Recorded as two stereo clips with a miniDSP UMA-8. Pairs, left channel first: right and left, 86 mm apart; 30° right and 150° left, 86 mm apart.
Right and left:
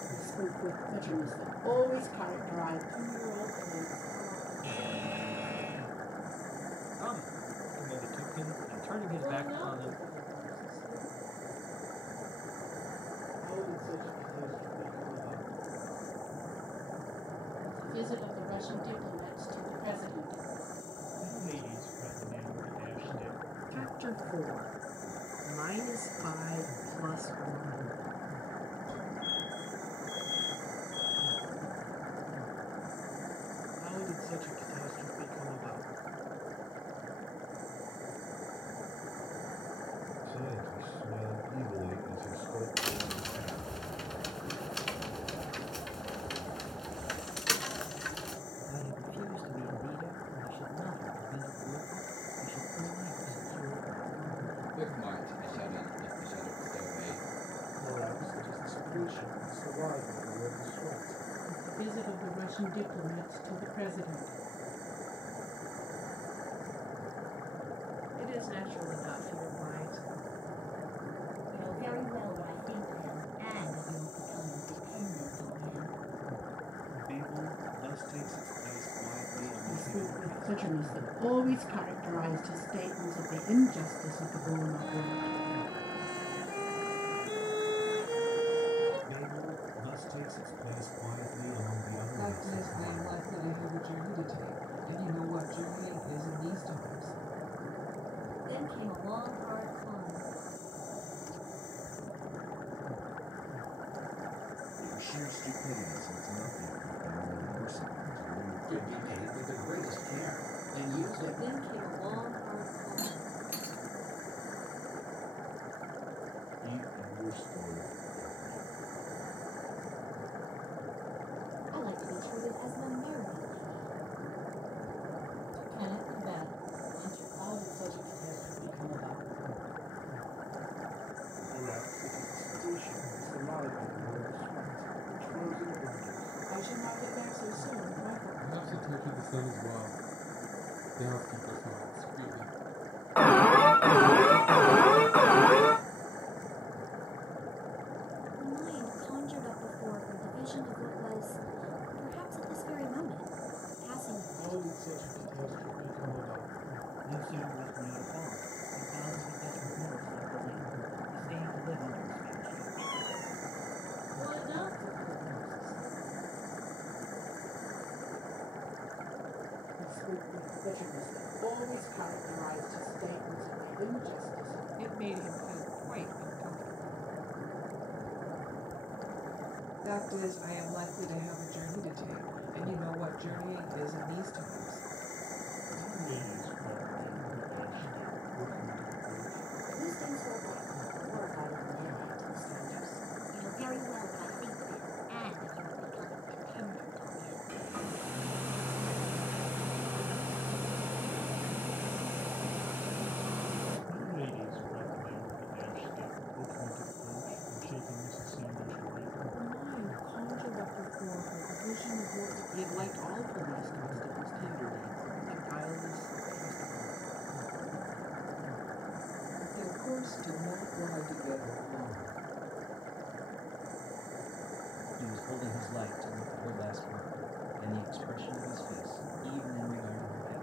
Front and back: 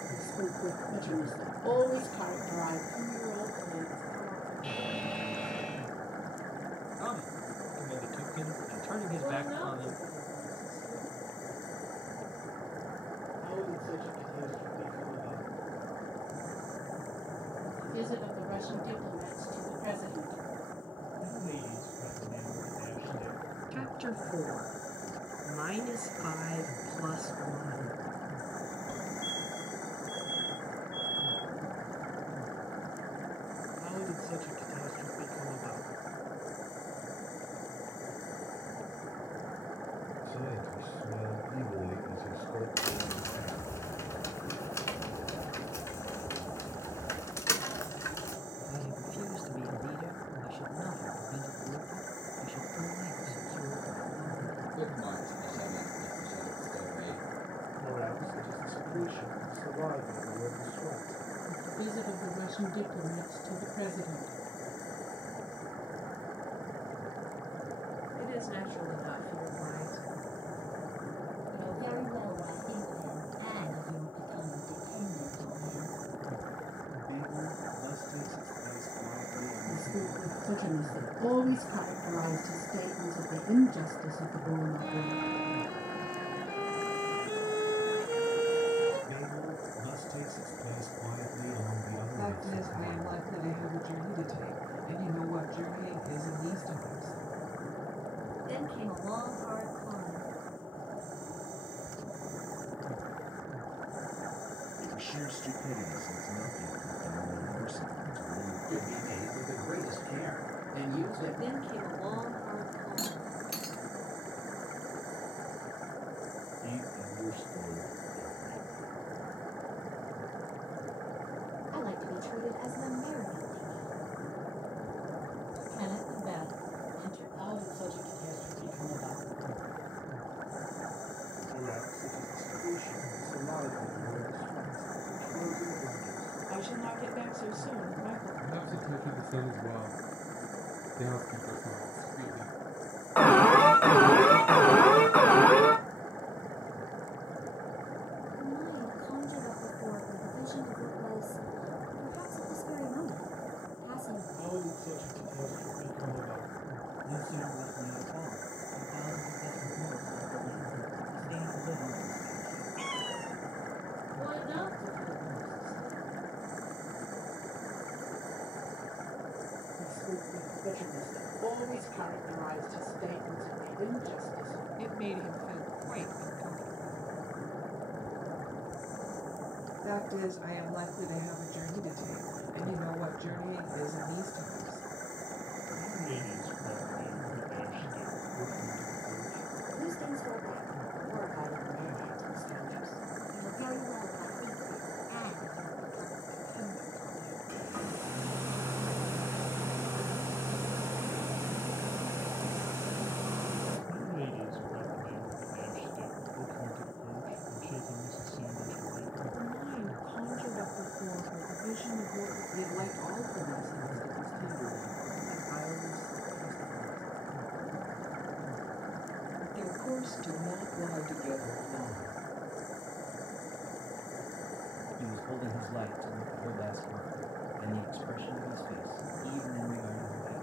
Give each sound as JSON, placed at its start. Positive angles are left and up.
{"t": 0.1, "sound": "a woman speaking", "azimuth_deg": -65, "distance_m": 4.0}
{"t": 2.9, "sound": "a woman speaking", "azimuth_deg": 100, "distance_m": 3.5}
{"t": 4.6, "sound": "a buzzer", "azimuth_deg": 45, "distance_m": 1.2}
{"t": 7.0, "sound": "a man speaking", "azimuth_deg": 85, "distance_m": 1.2}
{"t": 9.2, "sound": "a woman speaking", "azimuth_deg": 80, "distance_m": 6.5}
{"t": 13.4, "sound": "a man speaking", "azimuth_deg": 55, "distance_m": 3.5}
{"t": 17.6, "sound": "a woman speaking", "azimuth_deg": 95, "distance_m": 5.5}
{"t": 21.2, "sound": "a man speaking", "azimuth_deg": 25, "distance_m": 3.0}
{"t": 23.7, "sound": "a woman speaking", "azimuth_deg": 75, "distance_m": 1.4}
{"t": 28.9, "sound": "a fire alarm", "azimuth_deg": 95, "distance_m": 5.0}
{"t": 33.8, "sound": "a man speaking", "azimuth_deg": -150, "distance_m": 1.7}
{"t": 40.2, "sound": "a man speaking", "azimuth_deg": 30, "distance_m": 3.0}
{"t": 42.8, "sound": "a crack", "azimuth_deg": -5, "distance_m": 0.8}
{"t": 48.6, "sound": "a man speaking", "azimuth_deg": -120, "distance_m": 1.5}
{"t": 54.8, "sound": "a man speaking", "azimuth_deg": -40, "distance_m": 2.5}
{"t": 57.8, "sound": "a man speaking", "azimuth_deg": 85, "distance_m": 4.0}
{"t": 61.5, "sound": "a woman speaking", "azimuth_deg": -45, "distance_m": 2.0}
{"t": 68.2, "sound": "a woman speaking", "azimuth_deg": 25, "distance_m": 2.5}
{"t": 71.5, "sound": "a woman speaking", "azimuth_deg": 145, "distance_m": 2.5}
{"t": 77.1, "sound": "a man speaking", "azimuth_deg": 175, "distance_m": 1.8}
{"t": 79.7, "sound": "a woman speaking", "azimuth_deg": 150, "distance_m": 1.9}
{"t": 84.8, "sound": "a violin", "azimuth_deg": 105, "distance_m": 5.0}
{"t": 89.1, "sound": "a man speaking", "azimuth_deg": 115, "distance_m": 4.0}
{"t": 92.2, "sound": "a woman speaking", "azimuth_deg": 100, "distance_m": 8.0}
{"t": 98.5, "sound": "a woman speaking", "azimuth_deg": 75, "distance_m": 8.0}
{"t": 104.8, "sound": "a man speaking", "azimuth_deg": -115, "distance_m": 2.0}
{"t": 108.7, "sound": "a man speaking", "azimuth_deg": 95, "distance_m": 6.5}
{"t": 111.4, "sound": "a woman speaking", "azimuth_deg": 70, "distance_m": 5.0}
{"t": 113.0, "sound": "a rattle", "azimuth_deg": 60, "distance_m": 1.3}
{"t": 116.6, "sound": "a man speaking", "azimuth_deg": 85, "distance_m": 5.0}
{"t": 121.7, "sound": "a woman speaking", "azimuth_deg": 95, "distance_m": 7.0}
{"t": 125.5, "sound": "a woman speaking", "azimuth_deg": 75, "distance_m": 7.0}
{"t": 127.3, "sound": "a man speaking", "azimuth_deg": 60, "distance_m": 4.5}
{"t": 131.5, "sound": "a man speaking", "azimuth_deg": 35, "distance_m": 3.0}
{"t": 136.5, "sound": "a woman speaking", "azimuth_deg": 70, "distance_m": 4.0}
{"t": 138.4, "sound": "a man speaking", "azimuth_deg": 90, "distance_m": 1.7}
{"t": 143.2, "sound": "an alarm", "azimuth_deg": -65, "distance_m": 1.0}
{"t": 148.4, "sound": "a woman speaking", "azimuth_deg": -5, "distance_m": 1.8}
{"t": 154.3, "sound": "a man speaking", "azimuth_deg": 85, "distance_m": 4.5}
{"t": 157.1, "sound": "a man speaking", "azimuth_deg": 135, "distance_m": 1.8}
{"t": 162.8, "sound": "a cat meowing", "azimuth_deg": -115, "distance_m": 0.8}
{"t": 164.2, "sound": "a woman speaking", "azimuth_deg": 75, "distance_m": 6.0}
{"t": 169.8, "sound": "a woman speaking", "azimuth_deg": 95, "distance_m": 7.0}
{"t": 174.8, "sound": "a woman speaking", "azimuth_deg": 45, "distance_m": 1.1}
{"t": 179.8, "sound": "a woman speaking", "azimuth_deg": 110, "distance_m": 2.5}
{"t": 185.8, "sound": "a man speaking", "azimuth_deg": 80, "distance_m": 4.0}
{"t": 189.7, "sound": "a woman speaking", "azimuth_deg": 95, "distance_m": 6.5}
{"t": 193.3, "sound": "a woman speaking", "azimuth_deg": -30, "distance_m": 1.6}
{"t": 197.5, "sound": "a hair dryer", "azimuth_deg": 130, "distance_m": 1.7}
{"t": 203.9, "sound": "a man speaking", "azimuth_deg": -140, "distance_m": 1.2}
{"t": 209.3, "sound": "a woman speaking", "azimuth_deg": -105, "distance_m": 2.5}
{"t": 212.5, "sound": "a man speaking", "azimuth_deg": -10, "distance_m": 1.5}
{"t": 219.4, "sound": "a woman speaking", "azimuth_deg": -120, "distance_m": 3.5}
{"t": 225.0, "sound": "a man speaking", "azimuth_deg": -95, "distance_m": 3.5}